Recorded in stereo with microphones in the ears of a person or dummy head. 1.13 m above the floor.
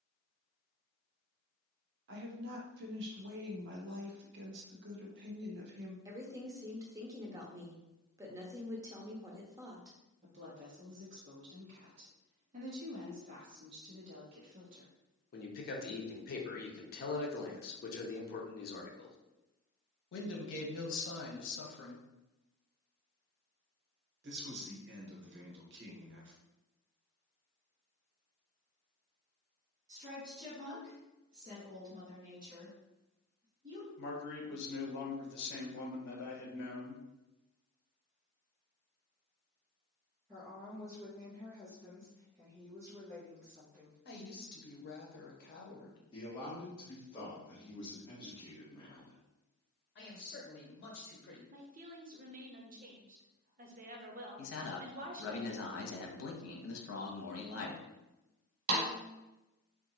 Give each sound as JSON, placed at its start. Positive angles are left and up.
{"t": 2.1, "sound": "a woman speaking", "side_deg": -60, "distance_m": 0.9}
{"t": 6.0, "sound": "a woman speaking", "side_deg": -15, "distance_m": 0.6}
{"t": 10.2, "sound": "a woman speaking", "side_deg": -35, "distance_m": 1.1}
{"t": 15.3, "sound": "a man speaking", "side_deg": 50, "distance_m": 0.8}
{"t": 20.1, "sound": "a man speaking", "side_deg": 65, "distance_m": 1.0}
{"t": 24.2, "sound": "a man speaking", "side_deg": -55, "distance_m": 1.0}
{"t": 29.9, "sound": "a woman speaking", "side_deg": -25, "distance_m": 1.1}
{"t": 34.0, "sound": "a man speaking", "side_deg": 55, "distance_m": 1.0}
{"t": 40.3, "sound": "a woman speaking", "side_deg": -15, "distance_m": 1.1}
{"t": 44.0, "sound": "a woman speaking", "side_deg": 45, "distance_m": 0.8}
{"t": 46.1, "sound": "a man speaking", "side_deg": 25, "distance_m": 1.0}
{"t": 50.0, "sound": "a man speaking", "side_deg": 50, "distance_m": 0.8}
{"t": 51.5, "sound": "a woman speaking", "side_deg": -40, "distance_m": 0.6}
{"t": 54.4, "sound": "a man speaking", "side_deg": 75, "distance_m": 0.9}
{"t": 58.7, "sound": "a snare drum", "side_deg": -40, "distance_m": 0.8}